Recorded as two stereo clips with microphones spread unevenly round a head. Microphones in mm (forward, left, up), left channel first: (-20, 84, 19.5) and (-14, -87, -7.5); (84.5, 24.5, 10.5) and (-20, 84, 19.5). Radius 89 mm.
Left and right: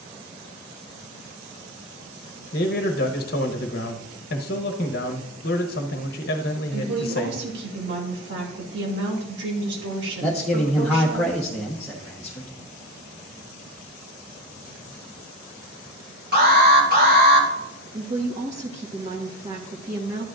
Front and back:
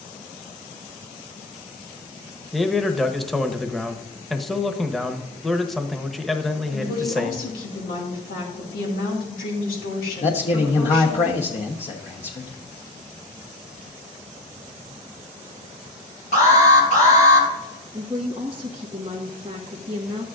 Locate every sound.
2.5 s a man speaking: 60° left, 1.0 m
6.7 s a woman speaking: 55° right, 2 m
10.2 s a man speaking: 5° left, 1.1 m
16.3 s an alarm: 65° right, 2.5 m
17.9 s a woman speaking: 145° right, 1.3 m